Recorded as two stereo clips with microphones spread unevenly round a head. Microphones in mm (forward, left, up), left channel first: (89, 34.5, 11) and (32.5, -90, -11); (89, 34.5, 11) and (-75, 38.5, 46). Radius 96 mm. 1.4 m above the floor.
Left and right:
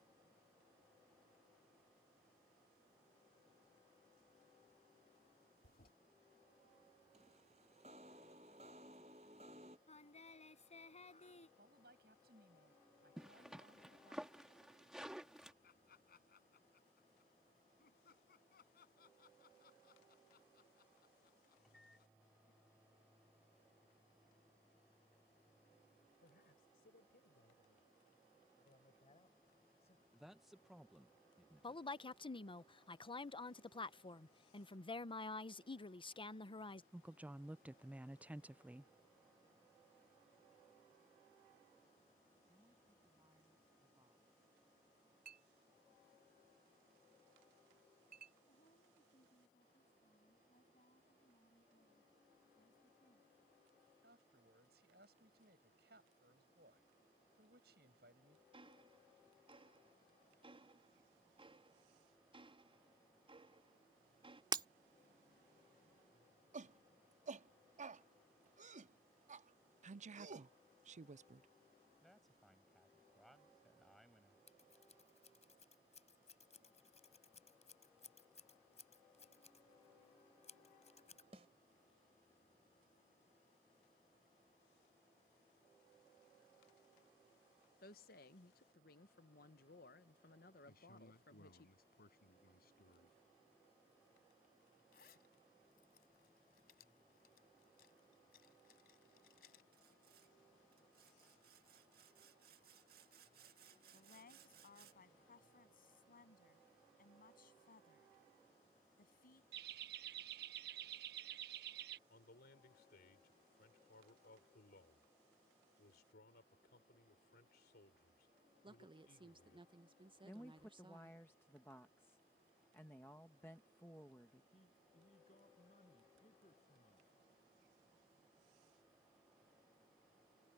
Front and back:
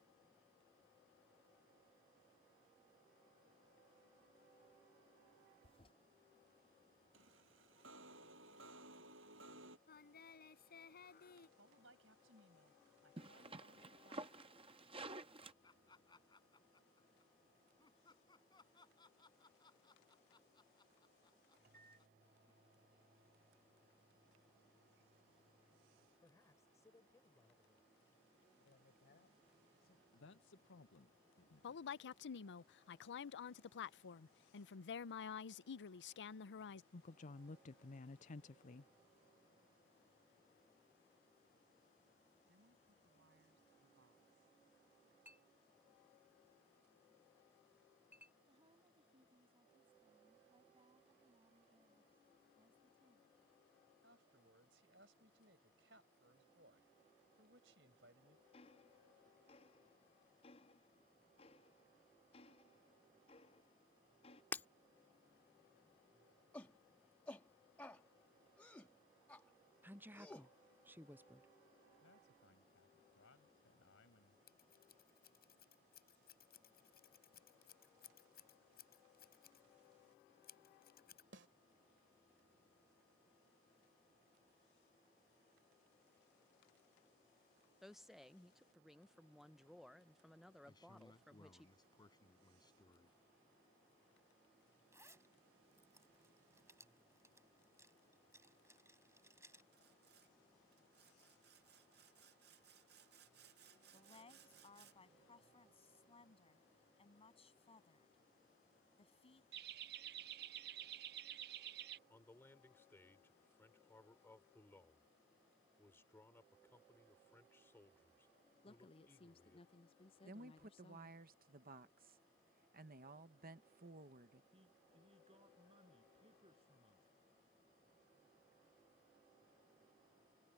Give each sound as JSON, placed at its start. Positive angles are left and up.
{"t": 5.6, "sound": "a toilet flushing", "azimuth_deg": 55}
{"t": 7.1, "sound": "a chime", "azimuth_deg": -175}
{"t": 9.9, "sound": "singing", "azimuth_deg": 30}
{"t": 11.6, "sound": "a woman speaking", "azimuth_deg": -160}
{"t": 13.2, "sound": "a zipper", "azimuth_deg": 150}
{"t": 15.6, "sound": "laughter", "azimuth_deg": 65}
{"t": 21.5, "sound": "a microwave", "azimuth_deg": 150}
{"t": 26.2, "sound": "a man speaking", "azimuth_deg": 70}
{"t": 28.6, "sound": "a man speaking", "azimuth_deg": 25}
{"t": 30.1, "sound": "a man speaking", "azimuth_deg": -25}
{"t": 31.6, "sound": "a woman speaking", "azimuth_deg": 10}
{"t": 36.9, "sound": "a woman speaking", "azimuth_deg": -40}
{"t": 42.5, "sound": "a woman speaking", "azimuth_deg": 170}
{"t": 45.2, "sound": "a clink", "azimuth_deg": -105}
{"t": 48.5, "sound": "a woman speaking", "azimuth_deg": 120}
{"t": 54.0, "sound": "a man speaking", "azimuth_deg": -150}
{"t": 58.5, "sound": "ticking", "azimuth_deg": -65}
{"t": 64.5, "sound": "breaking glass", "azimuth_deg": -105}
{"t": 66.5, "sound": "a shout", "azimuth_deg": -85}
{"t": 69.8, "sound": "a woman speaking", "azimuth_deg": -95}
{"t": 72.0, "sound": "a man speaking", "azimuth_deg": -20}
{"t": 74.5, "sound": "scissors", "azimuth_deg": 30}
{"t": 81.3, "sound": "a snare drum", "azimuth_deg": 180}
{"t": 87.8, "sound": "a woman speaking", "azimuth_deg": 95}
{"t": 90.7, "sound": "a man speaking", "azimuth_deg": 65}
{"t": 94.9, "sound": "a zipper", "azimuth_deg": 105}
{"t": 99.7, "sound": "sawing", "azimuth_deg": -140}
{"t": 103.9, "sound": "a woman speaking", "azimuth_deg": 55}
{"t": 109.5, "sound": "laughter", "azimuth_deg": -140}
{"t": 112.1, "sound": "a man speaking", "azimuth_deg": 80}
{"t": 118.6, "sound": "a woman speaking", "azimuth_deg": -60}
{"t": 120.2, "sound": "a woman speaking", "azimuth_deg": 145}
{"t": 124.5, "sound": "a man speaking", "azimuth_deg": 125}